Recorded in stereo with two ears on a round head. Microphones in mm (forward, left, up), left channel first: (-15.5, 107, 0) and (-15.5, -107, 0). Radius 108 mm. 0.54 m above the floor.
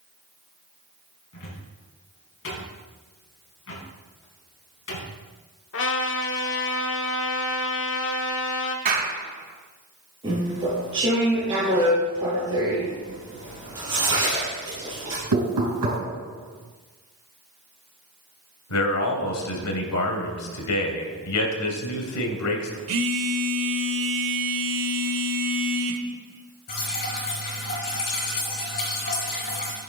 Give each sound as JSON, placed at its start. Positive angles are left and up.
{"t": 1.3, "sound": "a cupboard door", "side_deg": 55, "distance_m": 4.5}
{"t": 5.7, "sound": "a trumpet", "side_deg": 55, "distance_m": 1.4}
{"t": 8.8, "sound": "a clap", "side_deg": -35, "distance_m": 4.5}
{"t": 10.2, "sound": "chewing", "side_deg": -20, "distance_m": 6.0}
{"t": 15.3, "sound": "knocking", "side_deg": -80, "distance_m": 4.5}
{"t": 18.7, "sound": "a man speaking", "side_deg": 65, "distance_m": 2.5}
{"t": 22.9, "sound": "a phone buzzing", "side_deg": -65, "distance_m": 1.5}
{"t": 26.7, "sound": "dripping", "side_deg": 40, "distance_m": 6.0}